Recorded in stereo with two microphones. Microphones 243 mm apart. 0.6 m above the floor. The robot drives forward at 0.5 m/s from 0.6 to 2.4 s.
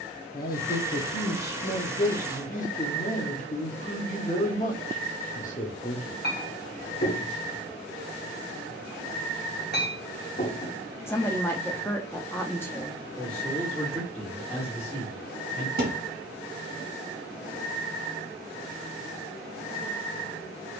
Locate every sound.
0.3 s a man speaking: 35° left (ahead or behind), 0.8 m
6.2 s a clink: 45° left (ahead or behind), 1.0 m
11.1 s a woman speaking: 10° left (ahead or behind), 0.5 m
13.2 s a man speaking: 5° left (ahead or behind), 1.8 m
15.8 s a thud: 35° right (ahead or behind), 1.3 m